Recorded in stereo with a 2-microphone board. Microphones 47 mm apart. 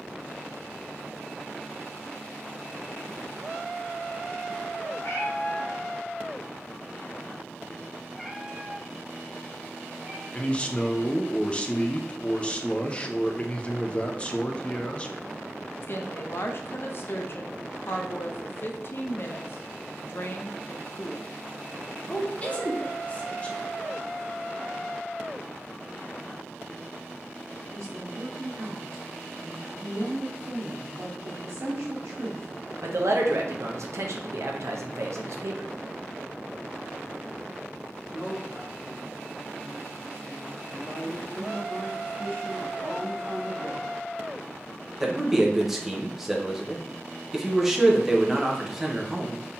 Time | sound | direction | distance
5.0 | a cat meowing | 65° left (ahead or behind) | 1.5 m
10.3 | a man speaking | 25° left (ahead or behind) | 0.5 m
15.8 | a woman speaking | 50° left (ahead or behind) | 0.6 m
22.1 | a woman speaking | 25° left (ahead or behind) | 0.9 m
27.6 | a woman speaking | 80° right | 1.2 m
32.8 | a man speaking | 70° right (ahead or behind) | 0.8 m
38.1 | a man speaking | 40° right (ahead or behind) | 1.9 m
45.0 | a man speaking | 5° right (ahead or behind) | 0.9 m